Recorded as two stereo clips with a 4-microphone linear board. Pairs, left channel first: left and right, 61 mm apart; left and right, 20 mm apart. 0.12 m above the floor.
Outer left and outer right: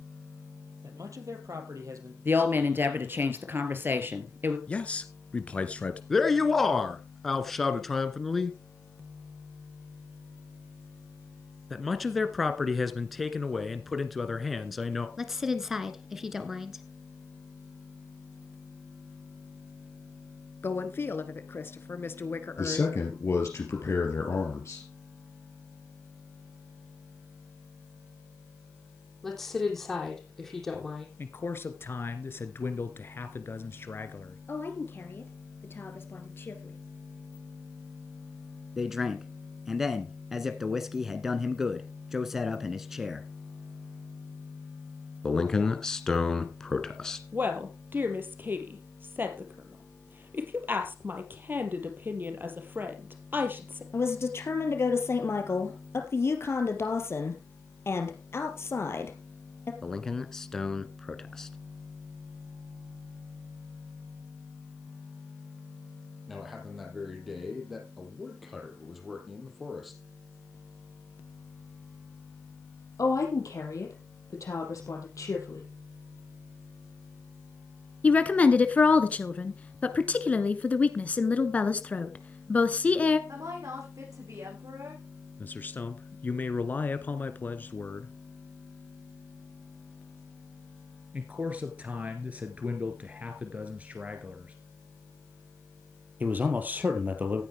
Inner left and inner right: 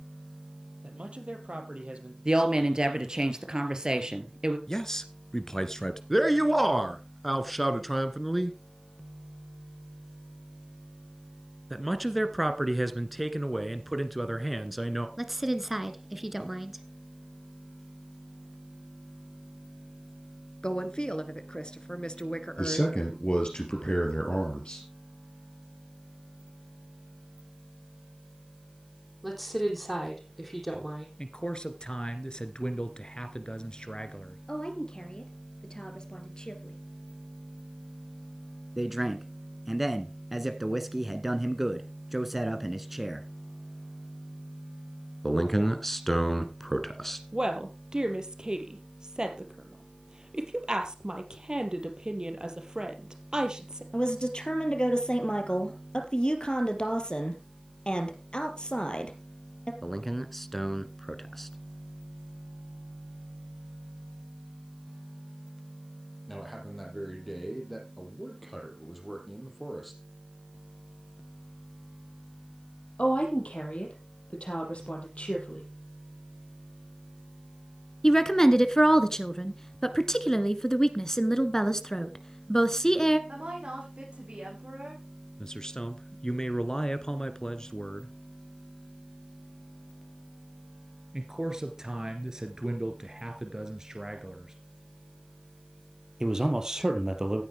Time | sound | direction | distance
0.8 | a man speaking | 65° right (ahead or behind) | 3 m
2.2 | a woman speaking | 35° right (ahead or behind) | 2.5 m
4.7 | a man speaking | 20° left (ahead or behind) | 1.3 m
6.1 | a man speaking | 5° left (ahead or behind) | 1.4 m
11.7 | a man speaking | centre (ahead or behind) | 1.3 m
15.2 | a woman speaking | 5° right (ahead or behind) | 1.5 m
20.6 | a woman speaking | 40° left (ahead or behind) | 1.4 m
22.6 | a man speaking | 50° left (ahead or behind) | 2.5 m
29.2 | a woman speaking | 5° left (ahead or behind) | 3.5 m
31.2 | a man speaking | 40° left (ahead or behind) | 1.7 m
34.5 | a woman speaking | 40° left (ahead or behind) | 2.5 m
38.8 | a man speaking | 5° right (ahead or behind) | 1.0 m
45.2 | a man speaking | 10° left (ahead or behind) | 1.7 m
47.3 | a woman speaking | 35° right (ahead or behind) | 2.5 m
53.9 | a woman speaking | 45° left (ahead or behind) | 3 m
59.8 | a man speaking | 10° left (ahead or behind) | 1.1 m
66.3 | a man speaking | centre (ahead or behind) | 3.5 m
73.0 | a woman speaking | 65° left (ahead or behind) | 4.5 m
78.0 | a woman speaking | 25° left (ahead or behind) | 1.1 m
83.3 | a woman speaking | 65° right (ahead or behind) | 8 m
85.4 | a man speaking | 30° left (ahead or behind) | 1.2 m
91.1 | a man speaking | 25° right (ahead or behind) | 1.7 m
96.2 | a man speaking | 30° right (ahead or behind) | 2.5 m